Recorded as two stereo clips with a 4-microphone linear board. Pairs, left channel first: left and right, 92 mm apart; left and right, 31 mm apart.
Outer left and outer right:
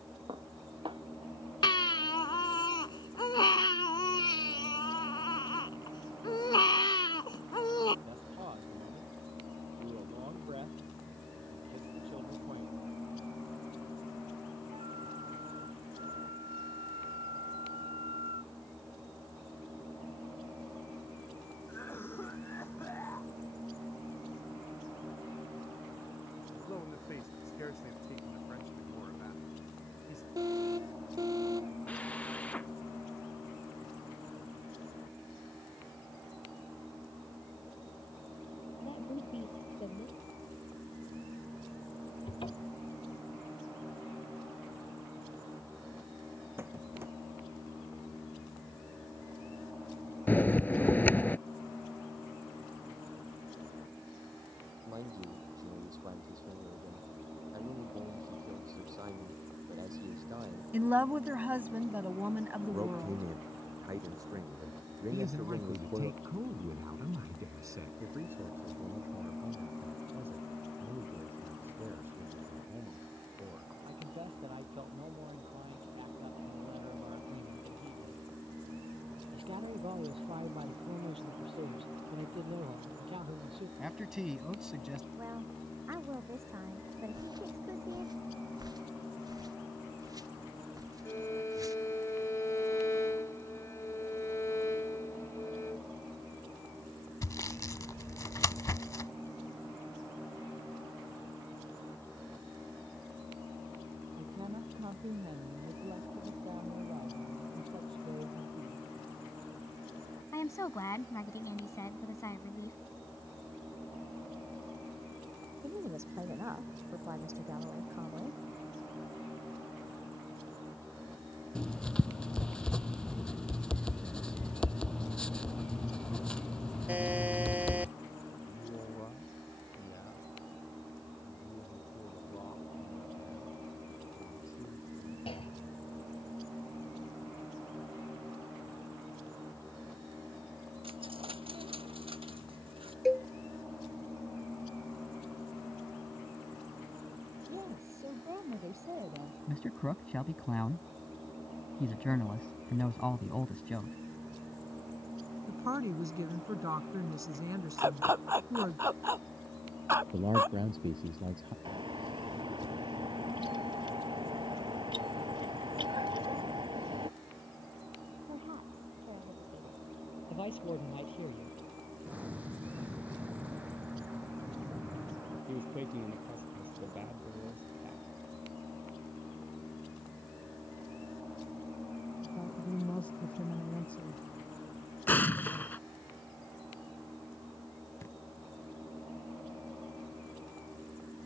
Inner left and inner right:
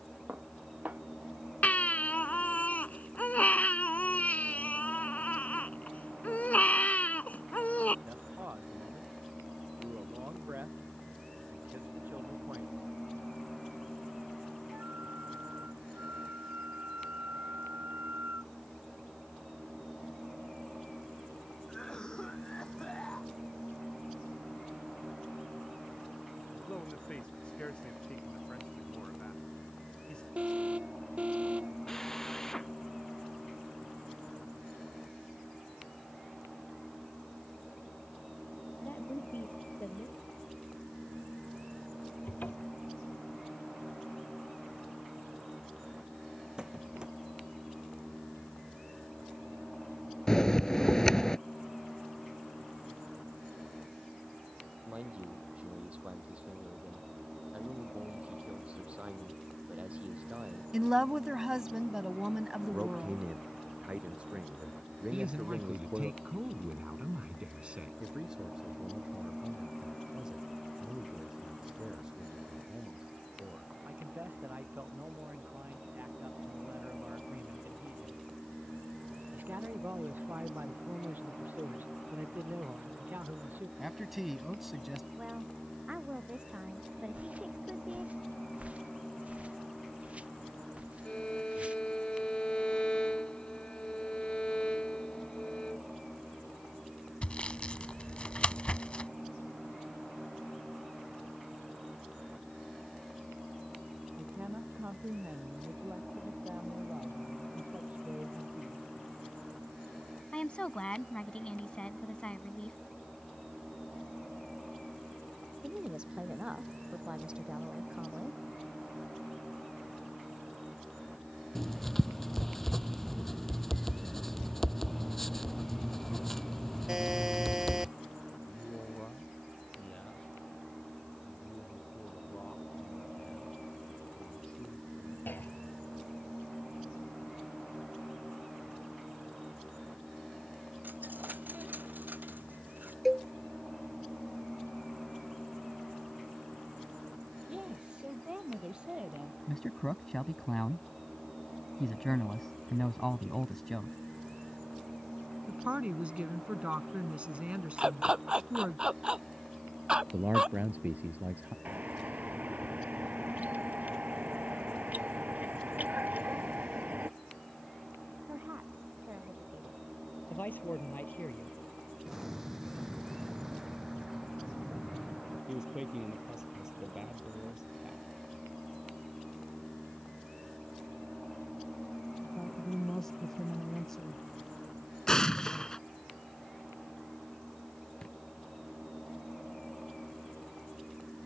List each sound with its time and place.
0.3 s dishes clattering: 60° right (ahead or behind)
1.6 s a baby crying: 55° left (ahead or behind)
8.1 s a man speaking: 85° right
14.7 s a flute: 85° right
21.7 s a cough: 25° left (ahead or behind)
26.5 s a man speaking: 30° left (ahead or behind)
30.4 s an alarm: 40° right (ahead or behind)
31.9 s a drill: 15° left (ahead or behind)
38.8 s a woman speaking: 70° left (ahead or behind)
42.2 s a cupboard door: 60° left (ahead or behind)
46.6 s a squeak: 25° right (ahead or behind)
50.3 s a bell: 20° left (ahead or behind)
54.9 s a man speaking: 40° right (ahead or behind)
60.7 s a woman speaking: 20° right (ahead or behind)
62.7 s a man speaking: 35° right (ahead or behind)
65.1 s a man speaking: 35° right (ahead or behind)
68.0 s a man speaking: 20° right (ahead or behind)
73.8 s a man speaking: 70° right (ahead or behind)
79.3 s a man speaking: 75° right (ahead or behind)
83.8 s a man speaking: 5° right (ahead or behind)
85.2 s a woman speaking: 30° right (ahead or behind)
87.1 s footsteps: 50° right (ahead or behind); by 91.8 s 40° right (ahead or behind)
91.0 s a violin: 35° left (ahead or behind)
97.2 s sawing: 40° left (ahead or behind)
104.2 s a woman speaking: 55° right (ahead or behind)
110.3 s a woman speaking: 35° left (ahead or behind)
115.6 s a woman speaking: 30° right (ahead or behind)
121.5 s writing: 10° left (ahead or behind)
126.9 s a buzzer: 15° right (ahead or behind)
128.4 s a man speaking: 35° left (ahead or behind)
135.3 s a clunk: 80° left
140.8 s a dropped coin: 75° right (ahead or behind)
143.1 s a cowbell: centre (ahead or behind)
147.5 s a woman speaking: 35° right (ahead or behind)
149.5 s a man speaking: 15° left (ahead or behind)
155.5 s a woman speaking: 40° right (ahead or behind)
157.8 s a dog barking: 30° right (ahead or behind)
160.1 s a man speaking: 60° right (ahead or behind)
161.7 s a doorbell: 60° right (ahead or behind)
168.3 s a woman speaking: 85° right
170.3 s a man speaking: 75° left (ahead or behind)
172.1 s an explosion: 15° right (ahead or behind)
175.5 s a man speaking: 20° right (ahead or behind)
182.2 s a woman speaking: 15° left (ahead or behind)
185.1 s an explosion: 20° left (ahead or behind)
188.0 s a thud: 25° left (ahead or behind)